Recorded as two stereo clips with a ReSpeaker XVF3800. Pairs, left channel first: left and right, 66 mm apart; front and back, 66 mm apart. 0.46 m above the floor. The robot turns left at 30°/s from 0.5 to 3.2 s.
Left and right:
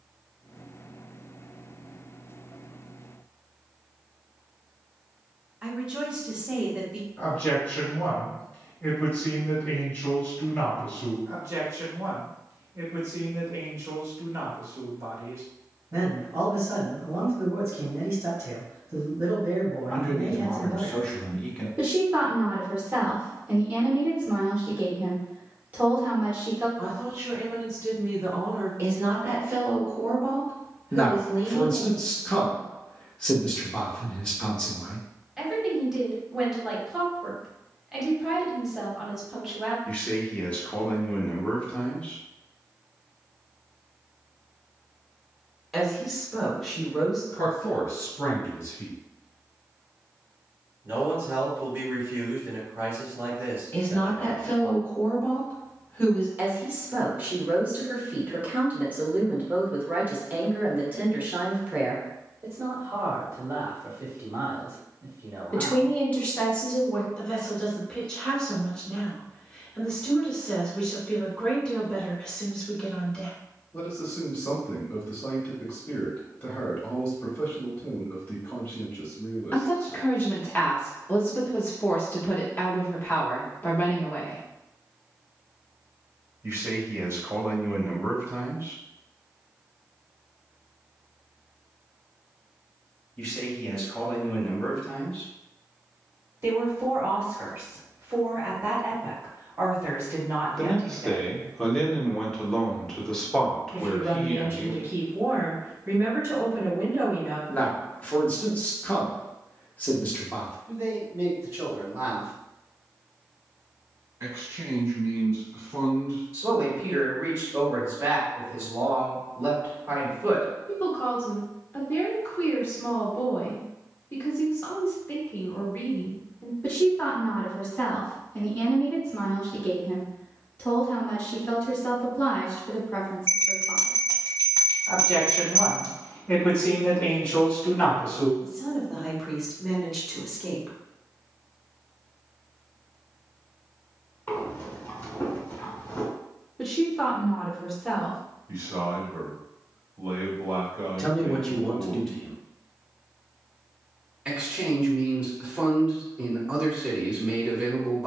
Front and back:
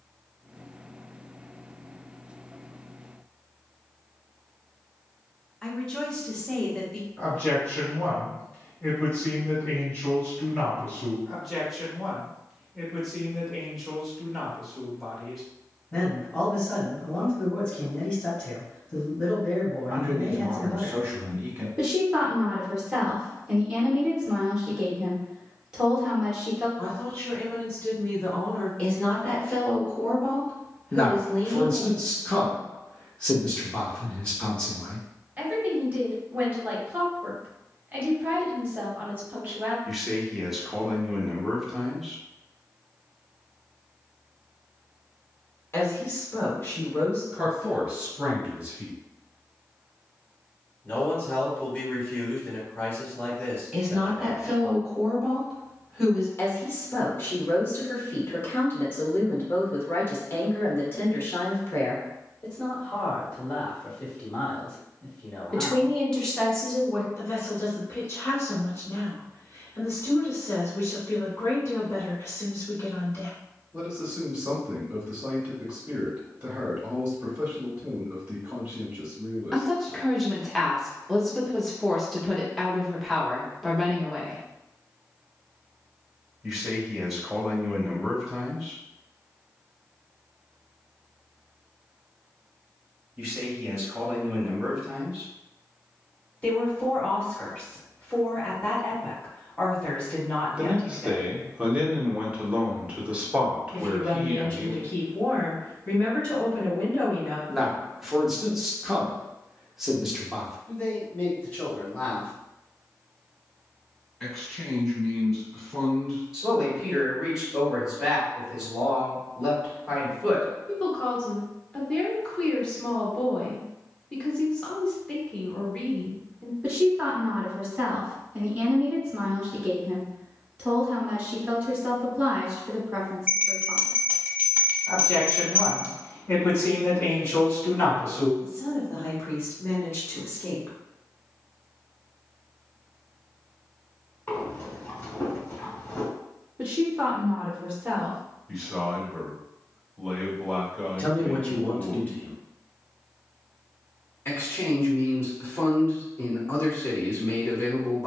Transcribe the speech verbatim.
I rejoice to say that the Objection one. It would seem that angels do not assume. Objection one. It would seem that angels do not assume bodies. Then, all of a sudden, along through the woods came Nettie Stubtail, the little bear boy who Nettie Underneath had some modern butter. social and econ- The sheep thought not of herself, and the animated smile she gave him told how much she felt. I thought your eminence did me the honor. Is not that fellow Corbould, who Now, is leaning for instance, come, said Mister Boffin in his pouncing way. Everything he did went like clockwork, and he prided himself on its punctuality. You say he has called on you a number of times? As he spoke, she rose. Carthoris sprang to his feet. No one's help will be refused in a crisis like this. Is not that fellow Corbould, who is... As he spoke, she rose to her feet, her countenance illumined both with righteous anger and the tender shine of prayer. It's not hard to laugh for fifty miles, if you know how. Between the interstices of water... The vessel doesn't pitch half so much now, and the stewardess says we shall feel a great deal better as soon as we get on deck. Let us assume something of the scientific spirit to heart almost professional tone of the conscientious realist. On such encouragement to ask, Elizabeth was forced to put it out of her power by running away. You say he has called on you a number of times? You say he has called on you a number of times? There were four Oscars, for at that epoch, Arthur's did not yet. The next day, Olenin went alone to the spot if where he... If you run the engine to keep warm, remember to open a window enough... Now, for instance, come, said Mister Boffin. They make the children laugh. Exchange means fund. Slowly, Peter reached over his back with his long left hind foot. People called him a very queer small boy, because he was always thinking or reading. But she thought not of herself, and the animated smile she gave him told how much she felt herself obliged for the preference of her father. Objection one. It would seem that angels do not assume. The son of the high priest managed to escape. But she thought not of herself. Beside her lay a black-eyed... Tell me what you want to do to him. Exchange means funds in other cities made available by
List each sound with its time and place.
5.6 s a woman speaking: 55° right, 0.7 m
7.2 s a man speaking: 45° left, 1.6 m
11.3 s a man speaking: 90° right, 1.2 m
15.9 s a man speaking: 65° right, 2.0 m
19.9 s a man speaking: 155° left, 0.9 m
21.8 s a woman speaking: 110° right, 1.1 m
26.8 s a woman speaking: 65° right, 1.8 m
28.8 s a woman speaking: 65° right, 1.6 m
30.9 s a man speaking: 40° left, 0.7 m
35.4 s a woman speaking: 170° right, 1.0 m
39.9 s a man speaking: 100° left, 0.7 m
45.7 s a woman speaking: 5° right, 1.3 m
47.3 s a man speaking: 125° left, 1.4 m
50.8 s a man speaking: 55° right, 1.7 m
53.7 s a woman speaking: 100° left, 1.5 m
56.4 s a woman speaking: 40° right, 1.0 m
62.4 s a man speaking: 65° right, 1.7 m
65.5 s a woman speaking: 65° left, 0.7 m
67.2 s a woman speaking: 20° left, 1.3 m
73.7 s a man speaking: 140° left, 1.0 m
79.5 s a woman speaking: 85° left, 0.9 m
86.4 s a man speaking: 95° right, 1.7 m
93.2 s a man speaking: 145° left, 1.3 m
96.4 s a woman speaking: 70° right, 1.9 m
100.6 s a man speaking: 160° left, 0.7 m
103.7 s a woman speaking: 65° right, 1.9 m
107.5 s a man speaking: 100° left, 0.7 m
110.7 s a man speaking: 65° right, 2.0 m
114.2 s a man speaking: 85° right, 1.8 m
116.3 s a man speaking: 105° right, 1.6 m
120.7 s a woman speaking: 60° left, 0.9 m
126.6 s a woman speaking: 130° left, 1.4 m
133.3 s a bell: 115° left, 1.1 m
134.9 s a man speaking: 30° left, 1.5 m
138.4 s a woman speaking: straight ahead, 0.8 m
144.3 s breathing: 50° left, 1.5 m
146.6 s a woman speaking: straight behind, 0.7 m
148.5 s a man speaking: 95° right, 1.6 m
151.0 s a man speaking: 20° left, 0.7 m
154.2 s a man speaking: 25° right, 1.0 m